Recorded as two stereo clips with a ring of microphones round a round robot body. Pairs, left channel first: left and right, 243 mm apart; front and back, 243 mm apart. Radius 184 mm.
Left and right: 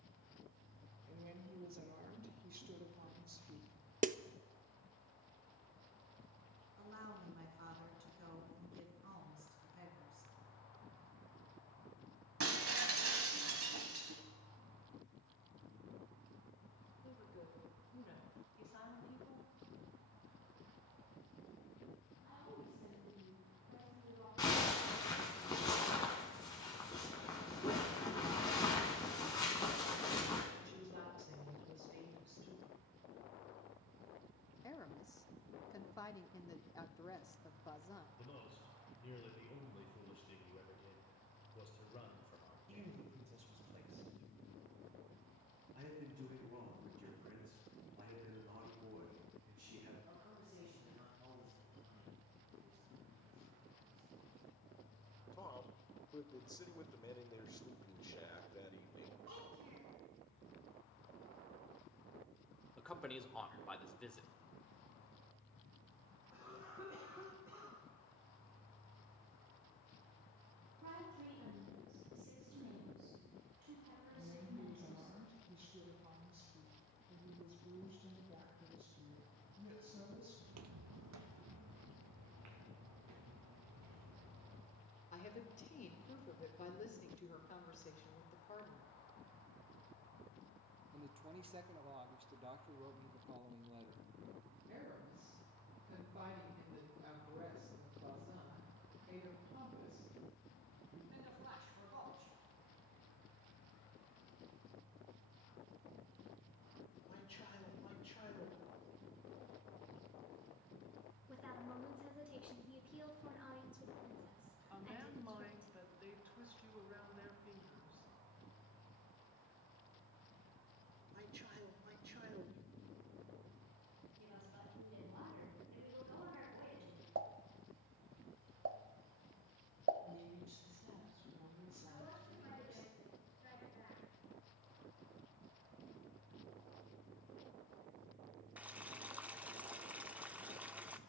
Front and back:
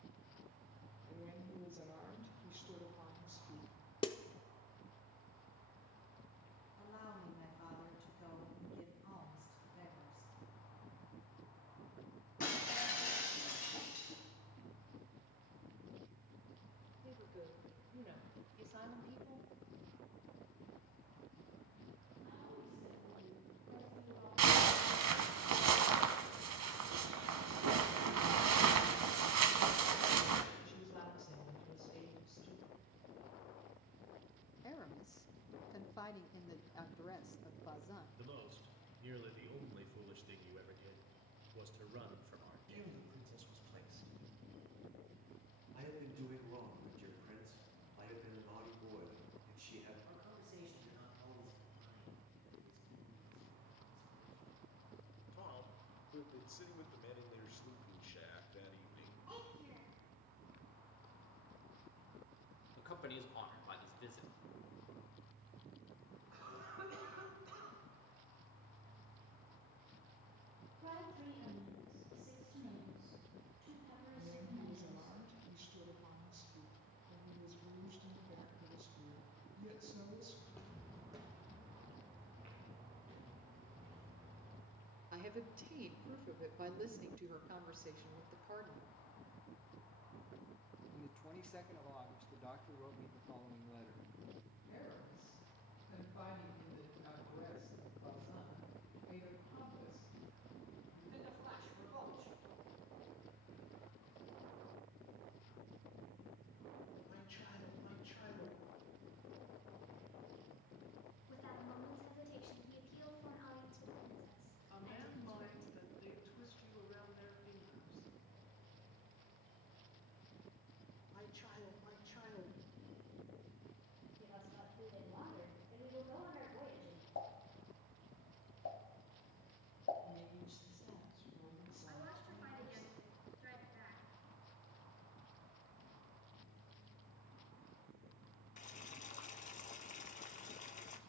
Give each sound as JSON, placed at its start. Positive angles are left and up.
{"t": 1.1, "sound": "a woman speaking", "azimuth_deg": -100, "distance_m": 1.6}
{"t": 4.0, "sound": "a snare drum", "azimuth_deg": -55, "distance_m": 0.5}
{"t": 6.8, "sound": "a woman speaking", "azimuth_deg": -55, "distance_m": 4.5}
{"t": 12.4, "sound": "breaking glass", "azimuth_deg": -65, "distance_m": 1.8}
{"t": 17.0, "sound": "a woman speaking", "azimuth_deg": 135, "distance_m": 3.0}
{"t": 22.2, "sound": "a woman speaking", "azimuth_deg": -150, "distance_m": 7.5}
{"t": 24.4, "sound": "a zipper", "azimuth_deg": 170, "distance_m": 1.0}
{"t": 30.6, "sound": "a woman speaking", "azimuth_deg": -50, "distance_m": 9.5}
{"t": 34.6, "sound": "a woman speaking", "azimuth_deg": 45, "distance_m": 0.8}
{"t": 38.2, "sound": "a man speaking", "azimuth_deg": 160, "distance_m": 1.7}
{"t": 42.7, "sound": "a man speaking", "azimuth_deg": -155, "distance_m": 1.7}
{"t": 45.7, "sound": "a man speaking", "azimuth_deg": -150, "distance_m": 4.0}
{"t": 50.0, "sound": "a man speaking", "azimuth_deg": -165, "distance_m": 7.0}
{"t": 55.3, "sound": "a man speaking", "azimuth_deg": 15, "distance_m": 1.3}
{"t": 59.3, "sound": "a child speaking", "azimuth_deg": -95, "distance_m": 5.5}
{"t": 62.8, "sound": "a man speaking", "azimuth_deg": 5, "distance_m": 1.6}
{"t": 66.3, "sound": "a cough", "azimuth_deg": -170, "distance_m": 5.5}
{"t": 70.8, "sound": "a woman speaking", "azimuth_deg": -125, "distance_m": 4.5}
{"t": 74.1, "sound": "a woman speaking", "azimuth_deg": -165, "distance_m": 3.0}
{"t": 80.4, "sound": "footsteps", "azimuth_deg": -75, "distance_m": 0.6}
{"t": 85.1, "sound": "a woman speaking", "azimuth_deg": 140, "distance_m": 1.5}
{"t": 90.9, "sound": "a man speaking", "azimuth_deg": -80, "distance_m": 1.0}
{"t": 94.7, "sound": "a woman speaking", "azimuth_deg": -35, "distance_m": 8.0}
{"t": 101.1, "sound": "a man speaking", "azimuth_deg": -135, "distance_m": 3.0}
{"t": 107.0, "sound": "a man speaking", "azimuth_deg": 25, "distance_m": 9.5}
{"t": 111.3, "sound": "a woman speaking", "azimuth_deg": -5, "distance_m": 5.5}
{"t": 114.7, "sound": "a woman speaking", "azimuth_deg": -5, "distance_m": 3.5}
{"t": 121.1, "sound": "a man speaking", "azimuth_deg": -70, "distance_m": 1.6}
{"t": 124.2, "sound": "a woman speaking", "azimuth_deg": -110, "distance_m": 8.5}
{"t": 127.2, "sound": "a pop", "azimuth_deg": -50, "distance_m": 0.8}
{"t": 130.0, "sound": "a woman speaking", "azimuth_deg": -55, "distance_m": 9.0}
{"t": 131.9, "sound": "a woman speaking", "azimuth_deg": 160, "distance_m": 7.0}
{"t": 138.6, "sound": "boiling", "azimuth_deg": -10, "distance_m": 0.7}